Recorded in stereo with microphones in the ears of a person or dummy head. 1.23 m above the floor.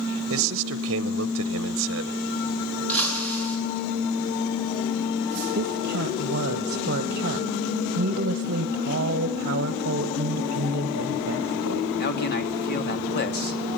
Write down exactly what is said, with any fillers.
His sister came and looked at him and said, "This cat was, for a cat, needlessly tall, powerful, independent, and happy. How can I feel that bliss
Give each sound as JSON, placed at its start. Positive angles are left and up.
{"t": 0.3, "sound": "a man speaking", "side_deg": -60, "distance_m": 0.9}
{"t": 2.9, "sound": "breaking glass", "side_deg": 10, "distance_m": 6.5}
{"t": 5.5, "sound": "a woman speaking", "side_deg": -50, "distance_m": 1.5}
{"t": 12.0, "sound": "a man speaking", "side_deg": 55, "distance_m": 2.5}